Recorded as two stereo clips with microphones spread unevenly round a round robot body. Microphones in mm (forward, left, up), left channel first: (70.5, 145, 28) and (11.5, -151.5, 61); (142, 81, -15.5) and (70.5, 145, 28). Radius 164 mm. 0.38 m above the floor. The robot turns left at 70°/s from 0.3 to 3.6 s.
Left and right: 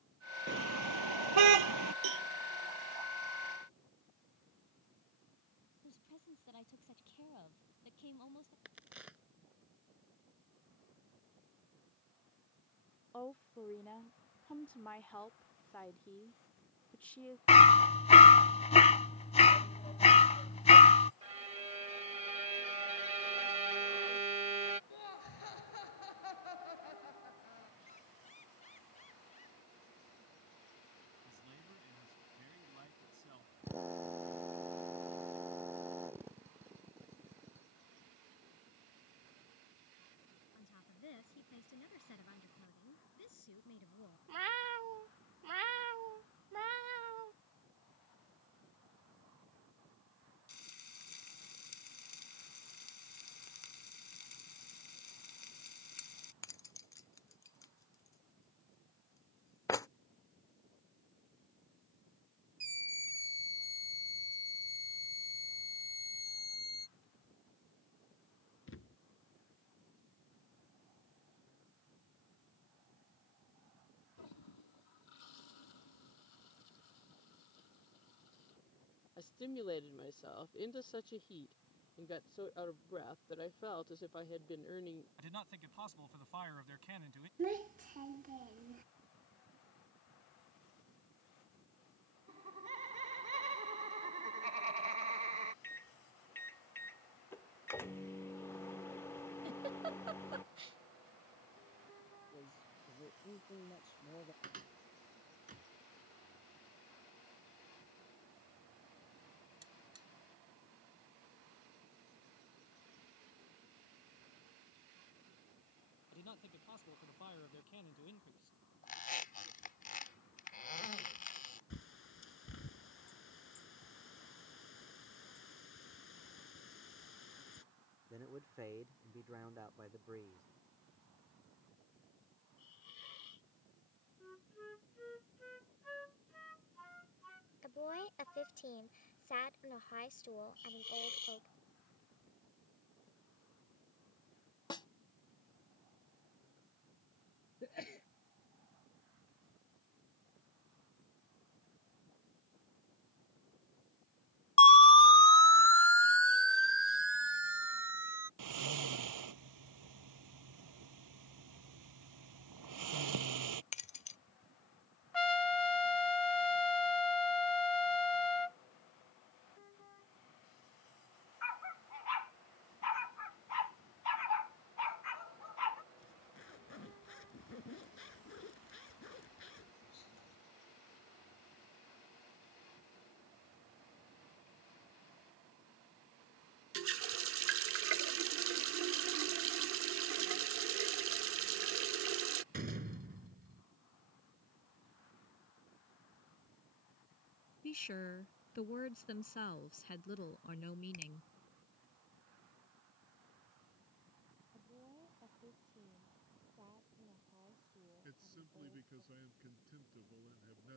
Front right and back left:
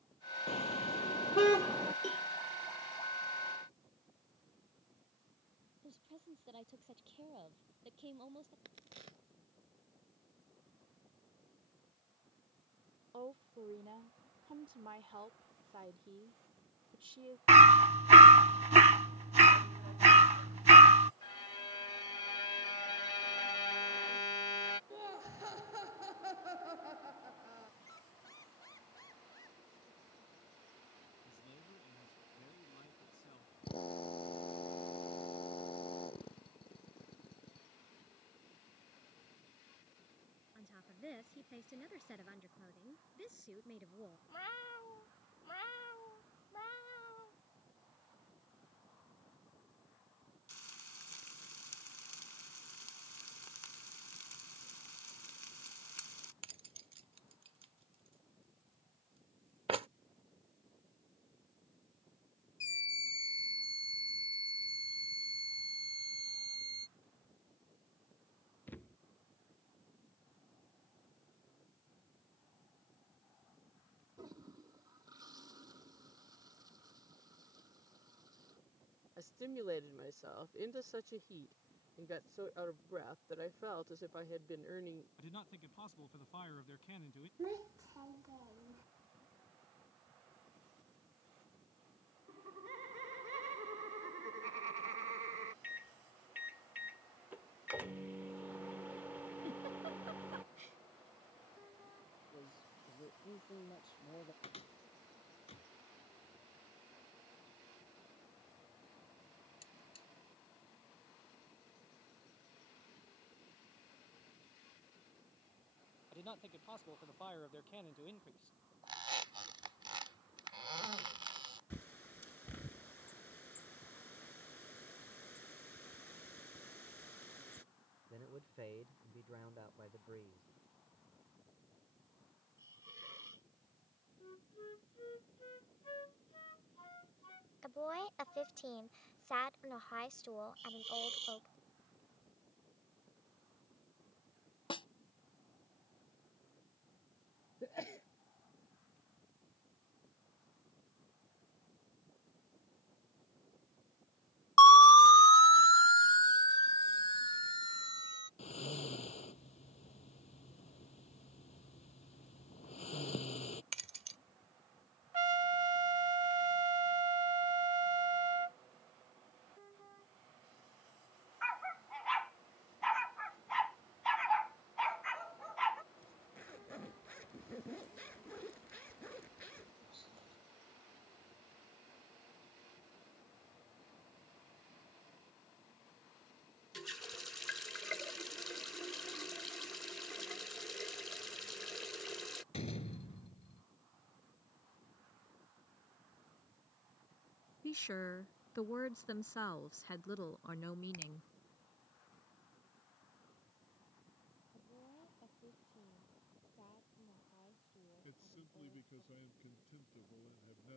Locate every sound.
0.5 s a car horn: 45° right; by 1.9 s 150° right
2.0 s a cowbell: 130° right; by 2.3 s 145° right
5.8 s a woman speaking: 120° left
8.7 s a crack: 175° left
13.1 s a woman speaking: 140° left
17.5 s hammering: 150° left
21.2 s a violin: 30° right
24.9 s laughter: 80° left
27.8 s a squeak: 10° left
31.2 s a man speaking: 55° right
33.6 s a drill: 20° right
40.5 s a woman speaking: 55° left
44.3 s a cat meowing: 90° right
50.5 s frying: 20° left
56.4 s keys jangling: 140° left
62.6 s a scream: 30° right
68.7 s a thud: 30° left
74.2 s a toilet flushing: 90° left
79.2 s a woman speaking: 65° left
85.2 s a man speaking: 70° right
87.4 s a child speaking: 145° right
92.3 s laughter: 175° right
95.6 s a microwave: 25° left
99.4 s a giggle: 175° right
102.3 s a man speaking: straight ahead
104.4 s a cupboard door: 35° right
109.6 s a buzzer: 25° right
116.1 s a man speaking: 35° left
118.8 s a squeak: 85° left
121.7 s a bird: 30° left
128.1 s a man speaking: 175° left
132.6 s a hiss: 80° left
134.2 s a flute: 10° right
137.6 s a woman speaking: 25° left
140.6 s a hiss: 145° left
144.7 s a snare drum: straight ahead
147.6 s a sneeze: 20° left
154.6 s a siren: 10° left; by 158.3 s 20° right
158.4 s snoring: 75° right
163.7 s keys jangling: 130° left
165.1 s a trumpet: 160° left
171.4 s a dog barking: 40° left
176.0 s a zipper: 30° left
179.8 s whispering: 115° left
186.7 s a running tap: 85° right
192.5 s a door slam: 40° right
197.6 s a woman speaking: 15° left
200.9 s a finger snap: 15° left
204.5 s a woman speaking: 25° right
208.0 s a man speaking: 40° right